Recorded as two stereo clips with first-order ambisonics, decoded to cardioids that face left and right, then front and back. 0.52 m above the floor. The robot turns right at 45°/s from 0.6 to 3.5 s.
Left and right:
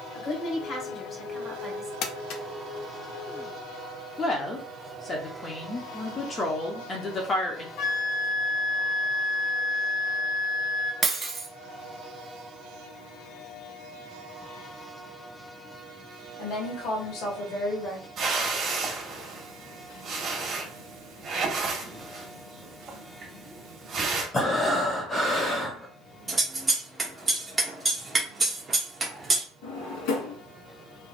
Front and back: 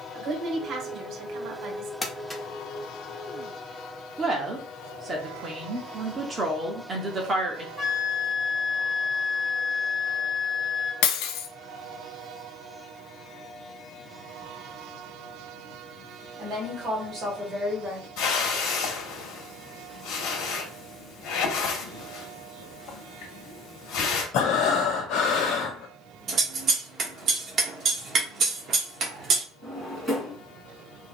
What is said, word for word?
A good many passengers had come up by this time. Well, said the Queen, on patrol, and did the fire in. And then he called himself a very red.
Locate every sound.
0.1 s a woman speaking: 140° left, 1.7 m; by 1.9 s 160° right, 1.7 m
2.0 s crumpling: 75° left, 0.6 m; by 2.4 s 95° left, 0.6 m
4.2 s a woman speaking: 130° left, 0.9 m
7.8 s a flute: 105° left, 1.9 m
11.0 s breaking glass: 15° right, 0.7 m
16.4 s a woman speaking: 120° left, 2.5 m
18.2 s a whoosh: 30° right, 1.3 m
24.3 s breathing: 20° left, 1.3 m
26.3 s scissors: 160° right, 1.1 m
29.6 s a drawer: 95° left, 1.5 m